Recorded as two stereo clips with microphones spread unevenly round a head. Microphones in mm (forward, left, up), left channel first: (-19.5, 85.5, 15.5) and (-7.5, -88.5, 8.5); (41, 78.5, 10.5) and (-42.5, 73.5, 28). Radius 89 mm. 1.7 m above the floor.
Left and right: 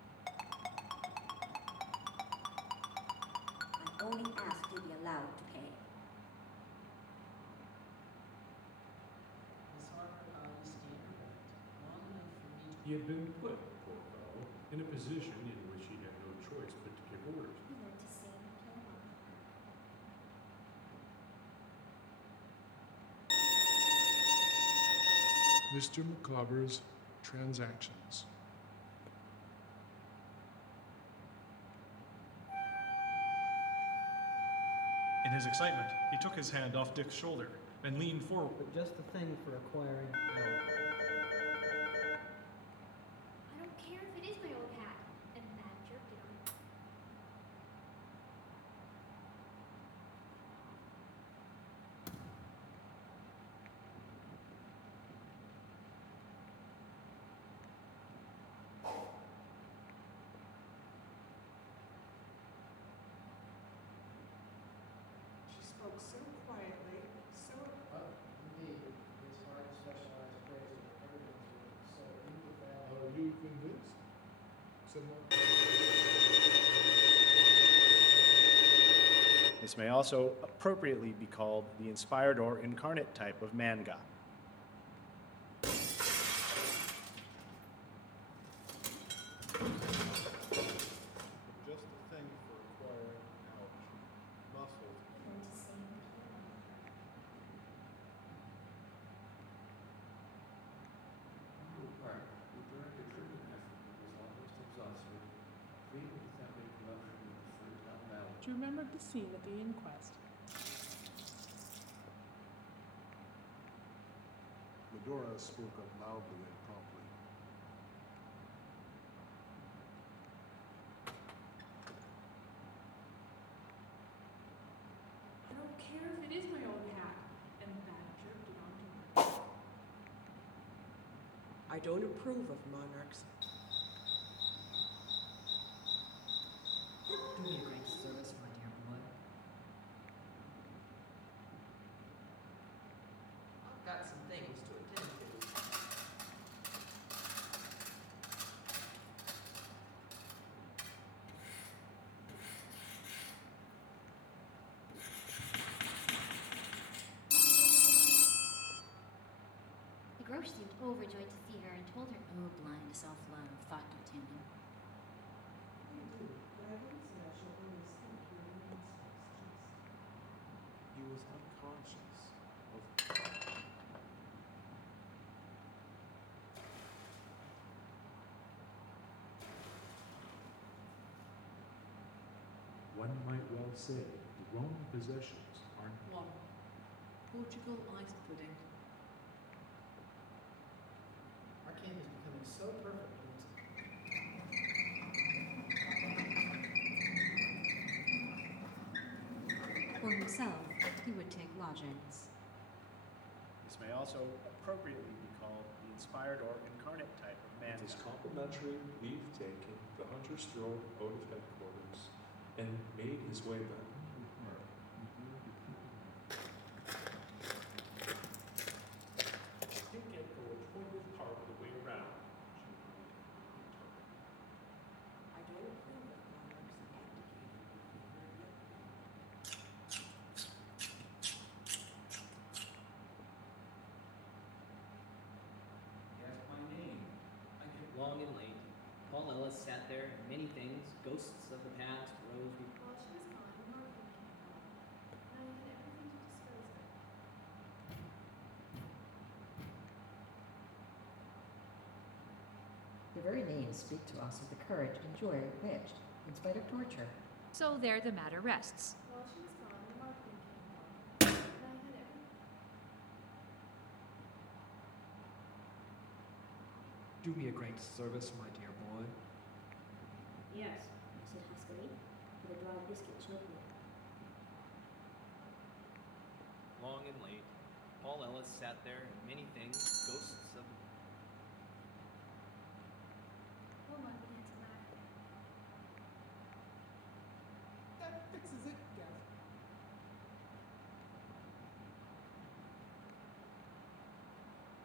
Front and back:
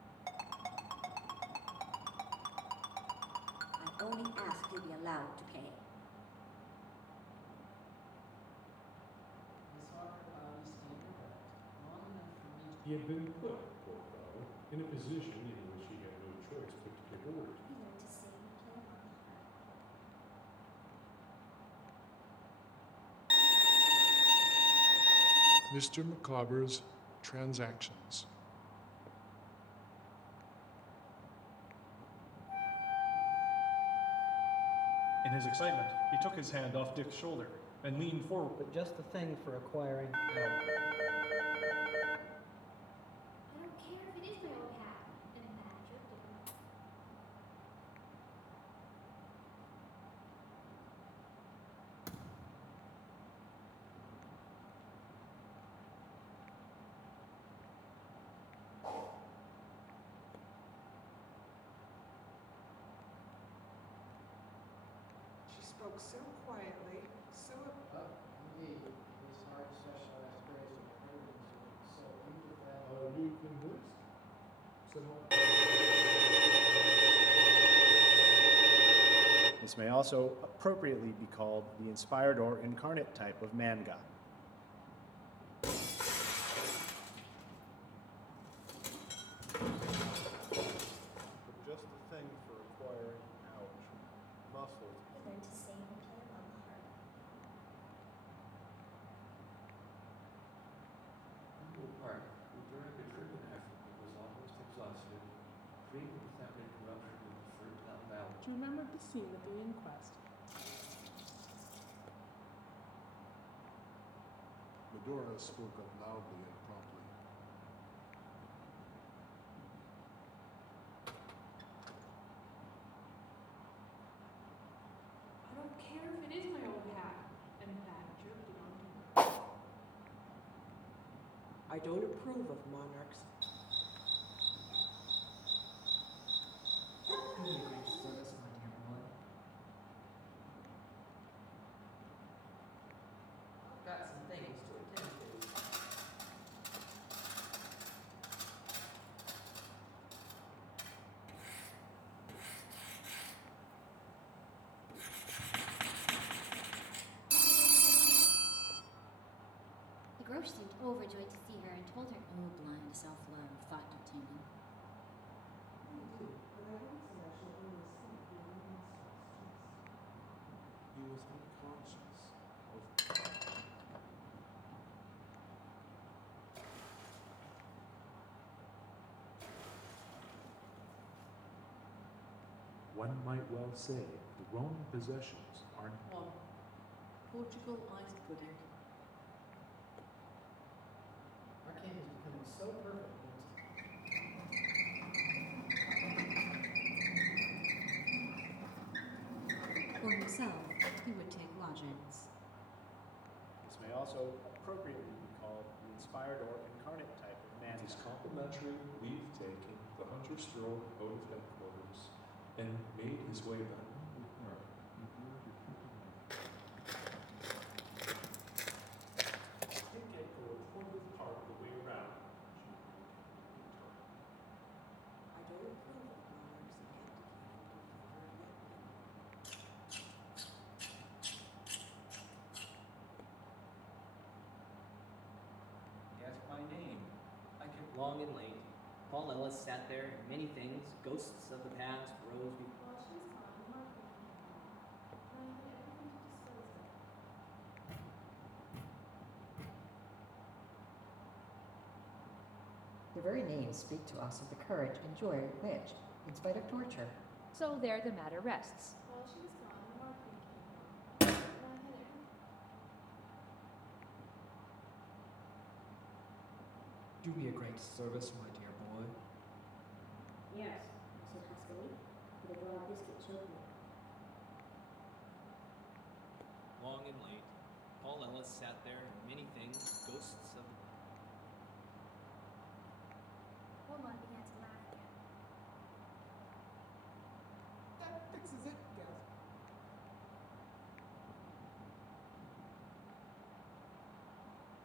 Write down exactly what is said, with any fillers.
I only ask to be allowed to pay. Miss Harper, I understand that. Long enough for me to... He had been put, poor fellow, in a position in which he had no choice but to give orders. He went to say he told her. Mister McClobber's transactions. In his excitement, he took his hand off Dick's shoulder and leaned forward. But just the thing for acquiring wealth. I don't care if it is my old hat. And the manager didn't. She spoke so quietly, so... But indeed, his hard specialized grades of permanence were so indefatigable. Are you convinced? Someone... This may also appropriately be called the inspired or incarnate type of man god. Just the thing for acquiring, ouch, muscles. And to save the kid on the heart. No part, who during the Truman effort was almost exhausted, treated without interruption with the fertile valley. Do you remember the scene at the inquest? Medora spoke up loudly and promptly. I don't care if it is my old hat. And the manager did not do it. I don't approve of monarchs. Doing a great service, my dear boy. I've got some things to attend to. The grocer seemed overjoyed to see her and told her, oh, blind self-love, thought D'Artagnan. He was unconscious of... One might well say the Roman possessions aren't... One. Portugal iced pudding. Our king is becoming so perfect. For himself, he would take lodgings. This may also appropriately be called the inspired or incarnate type of man. His complimentary leave taking, the hunter strolled out of headquarters and made his way back. Can't get go a twentieth part of the way around. I don't approve of monarchs Guess my name. I get long and late. Paul Ellis sat there, and many things, ghosts of the past, rose before. Well, she was fine. Mark came along. And I had everything to dispose of. The very names speak to us of the courage and joy which, in spite of torture. So there the matter rests. Well, she was gone. And Mark came along. And I had everything. Do me a great service, my dear boy. Yes, I said huskily, with a dry biscuit choking. Long and late, Paul Ellis sat there, and many things, ghosts of the... Omar began to laugh again. That fixes it, gasped.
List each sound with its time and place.
0.3 s a ringtone: 175° right, 1.0 m
3.8 s a woman speaking: 165° left, 3.5 m
9.7 s a woman speaking: 65° right, 4 m
12.8 s a man speaking: 60° right, 5 m
17.7 s a woman speaking: 165° right, 3 m
23.3 s a violin: 130° left, 0.9 m
25.7 s a man speaking: 100° left, 0.8 m
32.5 s a flute: 95° right, 5.5 m
35.2 s a man speaking: 95° right, 1.2 m
38.6 s a man speaking: 105° left, 1.1 m
40.1 s a phone ringing: 115° left, 2 m
43.5 s a woman speaking: 110° right, 6 m
46.5 s a pop: 55° right, 0.7 m
52.1 s a thud: 150° left, 2 m
58.8 s a whoosh: 75° right, 8.5 m
65.5 s a woman speaking: 145° left, 5 m
67.9 s a man speaking: 155° right, 7.5 m
72.8 s a man speaking: 55° right, 5.5 m
75.3 s a violin: 115° left, 1.1 m
79.6 s a man speaking: 175° right, 0.5 m
85.6 s breaking glass: 75° right, 3 m
91.5 s a man speaking: 135° left, 2 m
95.1 s a woman speaking: 140° left, 7.5 m
101.6 s a man speaking: 165° left, 8 m
108.4 s a woman speaking: 40° right, 0.6 m
110.5 s a crack: 70° right, 1.0 m
114.9 s a man speaking: 160° right, 1.9 m
121.1 s a squeak: 165° right, 1.1 m
125.4 s a woman speaking: 80° right, 4 m
129.2 s a whoosh: 85° left, 0.6 m
131.7 s a woman speaking: 85° right, 1.6 m
133.4 s a dog barking: 125° left, 3.5 m
137.4 s a man speaking: 60° right, 2.5 m
143.6 s a woman speaking: 80° right, 6 m
145.0 s a dropped coin: 125° right, 3.5 m
151.3 s writing: 125° left, 5.5 m
157.3 s a phone ringing: 140° left, 0.9 m
160.2 s a woman speaking: straight behind, 3 m
162.3 s a woman speaking: 175° right, 2 m
165.8 s a woman speaking: 60° right, 5 m
170.9 s a man speaking: 130° right, 1.8 m
173.0 s dishes clattering: 20° left, 0.8 m
176.5 s an explosion: 160° left, 9.5 m
182.9 s a man speaking: 130° left, 1.2 m
186.1 s a woman speaking: 120° right, 3 m
191.7 s a man speaking: 85° right, 6.5 m
193.6 s a squeak: 165° left, 1.9 m
200.0 s a woman speaking: 175° right, 2 m
203.6 s a man speaking: 75° right, 1.5 m
207.7 s a man speaking: 135° right, 4 m
213.9 s a man speaking: 45° right, 2.0 m
216.3 s footsteps: 85° right, 1.7 m; by 219.8 s 120° left, 2 m
219.9 s a man speaking: 175° right, 6 m
225.3 s a woman speaking: 165° right, 4.5 m
229.4 s chewing: 90° right, 1.7 m
236.2 s a man speaking: 135° left, 10 m
237.9 s a man speaking: 135° left, 1.5 m
242.8 s a woman speaking: 70° right, 5.5 m
247.9 s a thud: 140° left, 2.5 m
253.2 s a man speaking: 140° left, 1.2 m
257.5 s a woman speaking: 90° right, 0.5 m
259.1 s a woman speaking: 130° right, 6 m
261.2 s a door slam: 45° right, 3 m
267.2 s a man speaking: straight behind, 1.4 m
270.5 s a woman speaking: 55° right, 3.5 m
276.8 s a man speaking: 170° right, 1.1 m
279.7 s a bell: 60° right, 0.6 m
283.9 s a woman speaking: 150° left, 2.5 m
288.0 s a woman speaking: 160° left, 2.0 m